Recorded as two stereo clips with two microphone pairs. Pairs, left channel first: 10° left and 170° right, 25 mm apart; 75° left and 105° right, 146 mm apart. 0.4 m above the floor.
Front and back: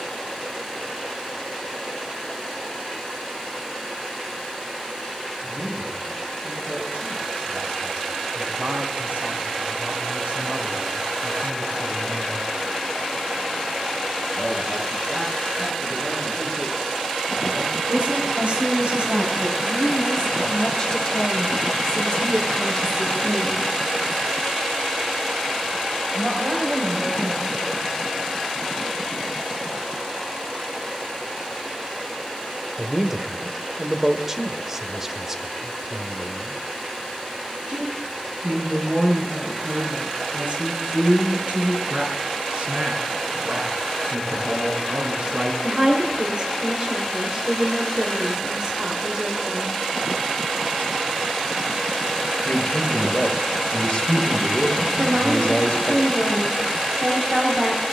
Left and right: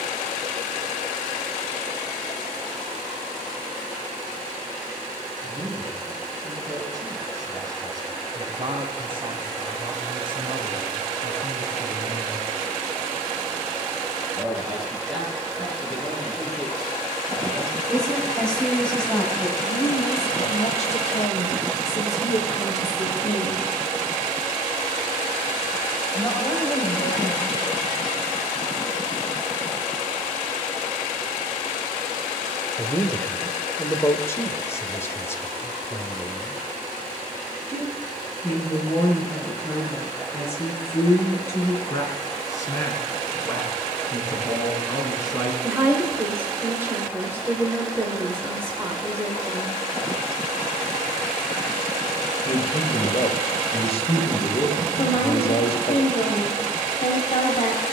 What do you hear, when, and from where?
5.4 s a man speaking: 170° right, 6.5 m
8.3 s a man speaking: 155° right, 3 m
14.3 s a man speaking: 165° left, 8 m
17.9 s a woman speaking: 160° left, 1.7 m
19.6 s a woman speaking: 60° left, 2 m
26.1 s a woman speaking: 140° left, 2.5 m
32.8 s a man speaking: 130° left, 1.0 m
37.7 s a woman speaking: 150° left, 6 m
41.8 s a man speaking: 145° left, 4.5 m
45.6 s a woman speaking: 170° right, 1.7 m
52.5 s a man speaking: 45° left, 2 m
55.0 s a woman speaking: 120° left, 1.9 m